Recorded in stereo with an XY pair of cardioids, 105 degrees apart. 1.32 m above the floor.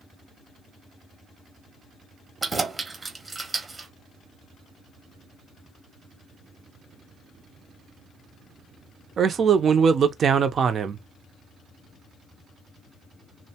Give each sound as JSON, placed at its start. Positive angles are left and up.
{"t": 2.4, "sound": "keys jangling", "azimuth_deg": -25, "distance_m": 0.8}
{"t": 9.2, "sound": "a man speaking", "azimuth_deg": -45, "distance_m": 0.6}